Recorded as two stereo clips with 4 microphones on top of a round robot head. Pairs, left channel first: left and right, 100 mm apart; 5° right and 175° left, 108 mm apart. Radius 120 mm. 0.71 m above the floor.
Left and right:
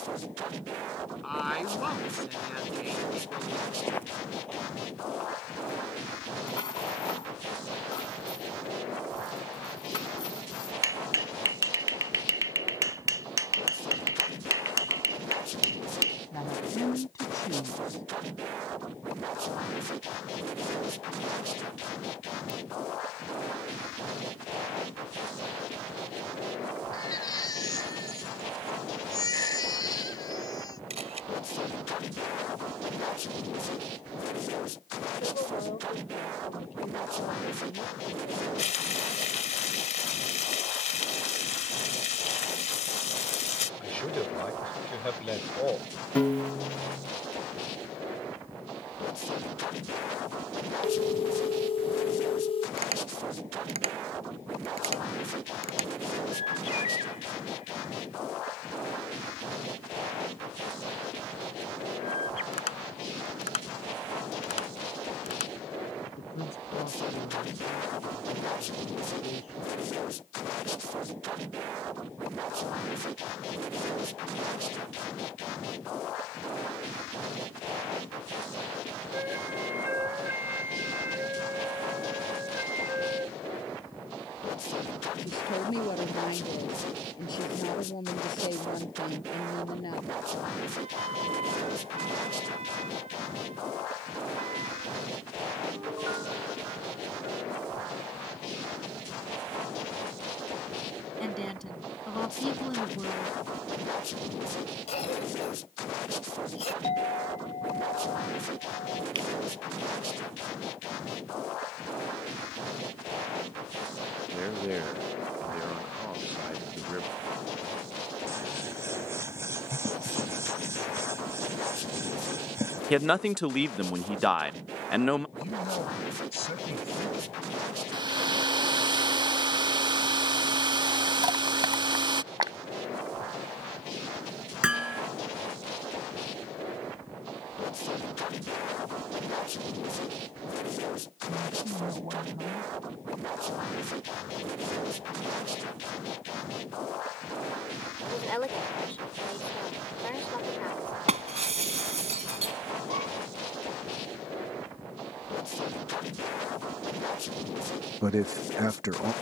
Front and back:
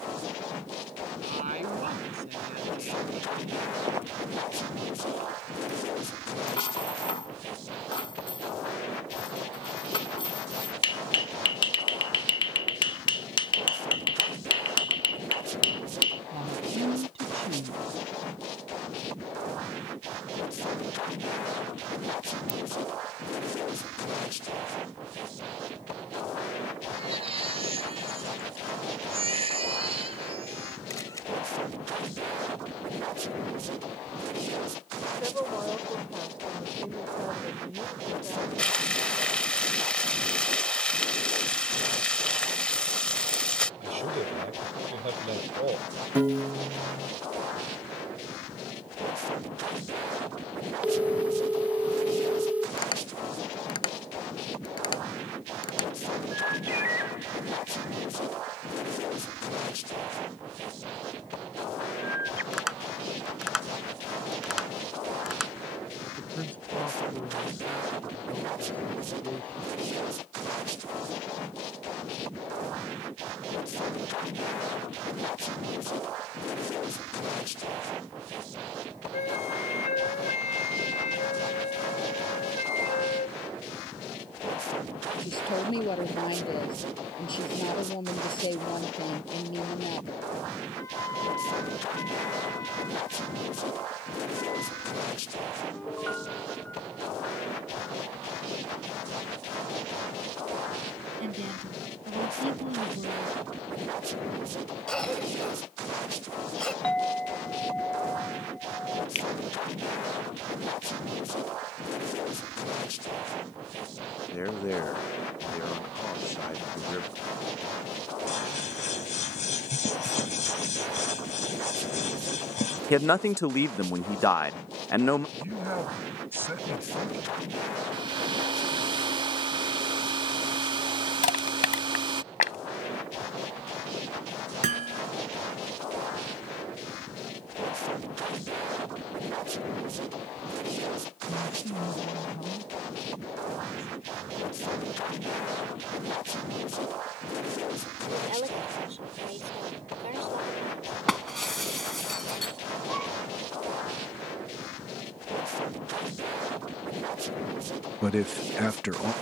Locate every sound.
1.2 s a woman speaking: straight behind
3.8 s footsteps: 150° left; by 7.4 s 10° right
6.5 s a rattle: 40° left
10.8 s a clap: 40° right
16.3 s a woman speaking: 150° left
22.5 s a ringtone: 5° left
26.9 s a baby crying: 140° left
30.9 s a camera shutter: 70° right
35.1 s a woman speaking: 95° left
38.6 s frying: 75° left
43.8 s a man speaking: 170° left
46.1 s a piano: 145° left
50.8 s a phone ringing: 95° left
52.8 s tapping: 60° right
56.3 s a bird: 105° left
62.5 s tapping: 90° left
66.1 s a man speaking: 70° left
79.1 s a flute: 20° right
85.2 s a woman speaking: 40° left
90.8 s a flute: 70° right
95.6 s a piano: 80° right
101.2 s a woman speaking: 175° left
104.9 s a cough: 75° left
106.8 s a clink: 75° left
109.2 s a finger snap: 40° right
114.3 s a man speaking: 30° right
118.3 s scissors: 20° right
122.9 s a man speaking: 10° right
125.4 s a man speaking: 105° left
127.9 s a hair dryer: 135° right
131.2 s crushing: 30° right
134.6 s hammering: 170° right
141.3 s a man speaking: 40° right
148.1 s a woman speaking: 165° left
151.1 s breaking glass: 95° right
158.0 s a man speaking: 100° right